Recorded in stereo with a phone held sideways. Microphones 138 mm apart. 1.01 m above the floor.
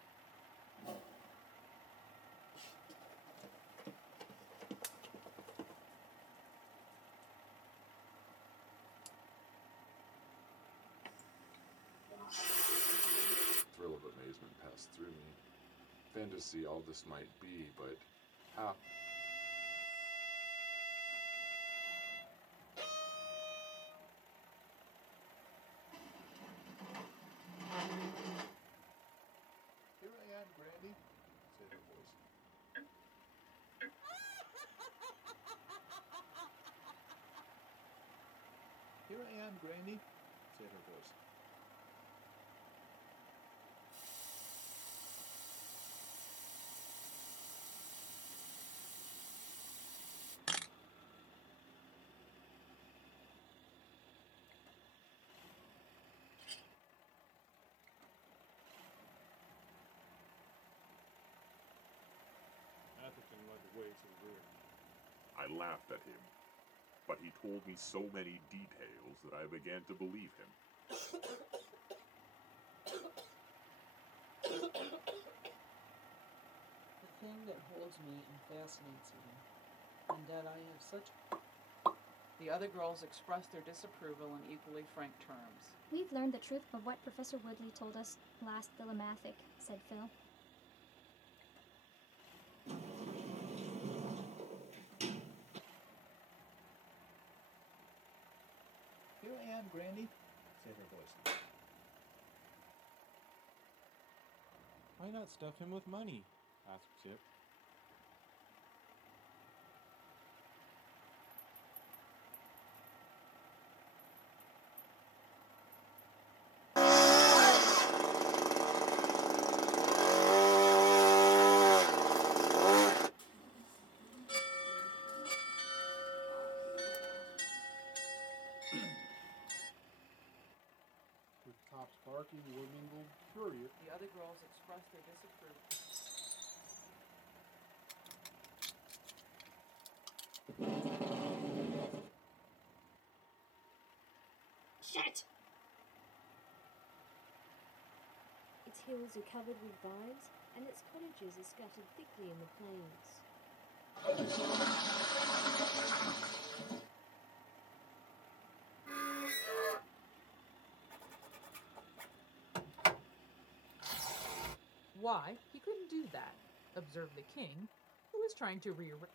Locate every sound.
0.8 s a whoosh: 30° left (ahead or behind), 0.9 m
2.5 s running footsteps: 40° left (ahead or behind), 1.4 m; by 5.8 s 20° right (ahead or behind), 1.8 m
4.8 s a pop: 5° right (ahead or behind), 1.1 m
11.1 s a running tap: 60° left (ahead or behind), 0.8 m
13.7 s a man speaking: 25° right (ahead or behind), 1.0 m
18.8 s a violin: 70° left (ahead or behind), 0.9 m
22.8 s a violin: 30° right (ahead or behind), 1.2 m
25.9 s a squeak: 10° right (ahead or behind), 1.2 m
30.0 s a man speaking: 30° left (ahead or behind), 1.1 m
31.7 s ticking: 80° right, 1.0 m
34.0 s laughter: 45° right (ahead or behind), 0.6 m
39.1 s a man speaking: 50° right (ahead or behind), 0.8 m
43.9 s a running tap: 60° right (ahead or behind), 1.7 m
50.5 s a camera shutter: 5° left (ahead or behind), 0.6 m
56.4 s a clink: 55° right (ahead or behind), 1.6 m
63.0 s a man speaking: 70° right (ahead or behind), 0.8 m
65.3 s a man speaking: 20° right (ahead or behind), 0.7 m
70.9 s a cough: 55° right (ahead or behind), 1.6 m
77.0 s a woman speaking: 45° right (ahead or behind), 1.0 m
80.1 s a pop: 10° right (ahead or behind), 1.7 m
82.4 s a woman speaking: 5° right (ahead or behind), 1.2 m
85.9 s a woman speaking: 25° left (ahead or behind), 0.9 m
92.7 s a sliding door: 55° right (ahead or behind), 0.5 m
99.2 s a man speaking: 50° left (ahead or behind), 1.0 m
101.2 s a clap: 45° right (ahead or behind), 0.6 m
105.0 s a man speaking: 45° right (ahead or behind), 0.5 m
111.2 s a rattle: 30° left (ahead or behind), 1.1 m
116.8 s a drill: 25° left (ahead or behind), 0.5 m
123.2 s a chime: 35° left (ahead or behind), 0.8 m
128.7 s throat clearing: 35° right (ahead or behind), 1.2 m
131.4 s a man speaking: 40° right (ahead or behind), 0.9 m
133.8 s a woman speaking: 15° right (ahead or behind), 1.0 m
135.7 s dishes clattering: 40° right (ahead or behind), 1.4 m
137.9 s a crack: 5° right (ahead or behind), 2 m
140.5 s tape being pulled: 15° right (ahead or behind), 0.6 m
144.8 s a shout: 55° left (ahead or behind), 0.9 m
148.7 s a woman speaking: 60° left (ahead or behind), 0.5 m
154.0 s a toilet flushing: 30° left (ahead or behind), 0.6 m
158.9 s a squeak: 10° left (ahead or behind), 0.5 m
160.9 s a zipper: 15° right (ahead or behind), 1.7 m
162.6 s a sliding door: 40° right (ahead or behind), 1.6 m
164.9 s a woman speaking: 25° left (ahead or behind), 0.6 m